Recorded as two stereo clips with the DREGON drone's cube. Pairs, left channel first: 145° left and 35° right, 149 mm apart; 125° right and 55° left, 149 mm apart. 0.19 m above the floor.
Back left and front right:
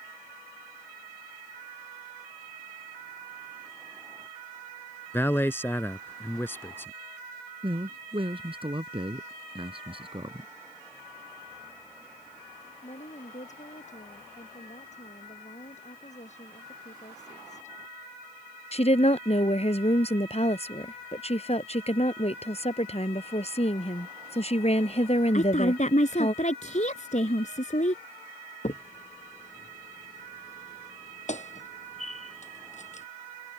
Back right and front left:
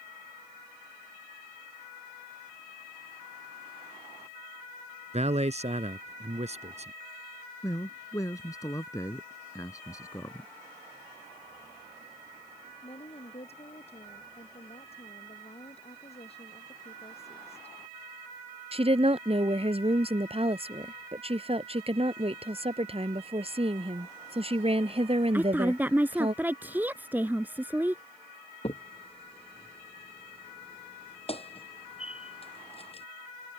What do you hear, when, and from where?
5.1 s a man speaking: 75° left
7.6 s a man speaking: 65° right
12.8 s a woman speaking: 175° right
18.7 s a woman speaking: 105° left
25.3 s a woman speaking: 130° left
28.6 s a crack: 175° right